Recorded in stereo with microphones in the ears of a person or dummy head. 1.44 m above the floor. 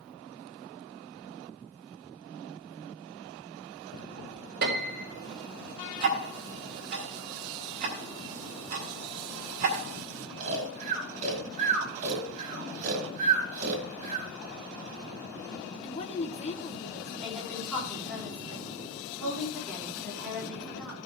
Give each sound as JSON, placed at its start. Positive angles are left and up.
{"t": 4.6, "sound": "a piano", "side_deg": -60, "distance_m": 1.4}
{"t": 6.0, "sound": "ticking", "side_deg": -50, "distance_m": 2.0}
{"t": 10.4, "sound": "snoring", "side_deg": -45, "distance_m": 1.9}
{"t": 15.8, "sound": "a woman speaking", "side_deg": 35, "distance_m": 1.3}
{"t": 17.2, "sound": "a woman speaking", "side_deg": 5, "distance_m": 3.5}